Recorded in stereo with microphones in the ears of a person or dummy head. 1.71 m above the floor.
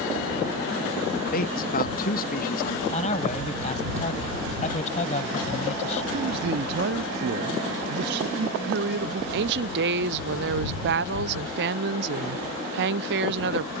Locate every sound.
1.3 s a man speaking: 50° left (ahead or behind)
2.9 s a man speaking: 35° left (ahead or behind)
6.1 s a man speaking: 55° right (ahead or behind)
9.3 s a woman speaking: 55° right (ahead or behind)